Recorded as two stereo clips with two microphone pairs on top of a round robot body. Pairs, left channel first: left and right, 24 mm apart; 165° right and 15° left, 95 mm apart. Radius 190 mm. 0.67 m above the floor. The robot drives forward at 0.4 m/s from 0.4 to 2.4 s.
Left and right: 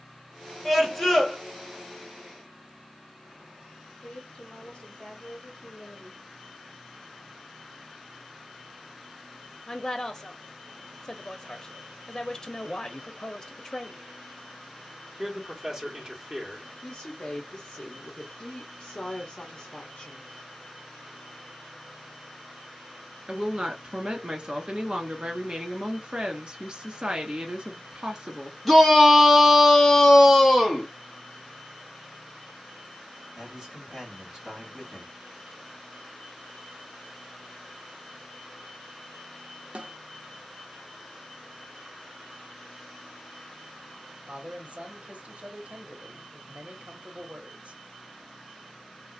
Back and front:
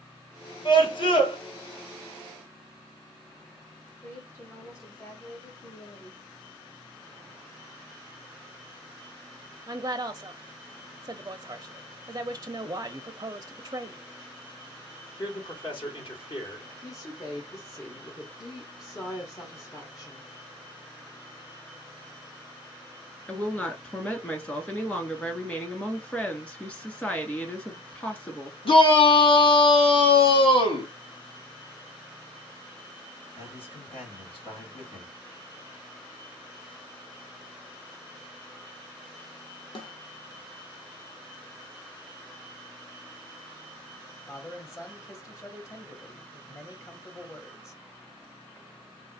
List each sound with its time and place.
0.7 s a scream: 165° left, 1.5 m; by 1.4 s 170° left, 1.7 m
4.0 s a woman speaking: 125° left, 1.2 m
9.7 s a woman speaking: 30° left, 0.6 m
15.2 s a man speaking: 165° right, 1.7 m
16.8 s a woman speaking: 135° left, 1.1 m
23.3 s a woman speaking: 85° right, 1.3 m
28.6 s a shout: 175° left, 1.5 m
33.4 s a man speaking: 160° right, 1.9 m
39.8 s a snare drum: 130° right, 0.7 m
44.3 s a man speaking: 105° right, 1.1 m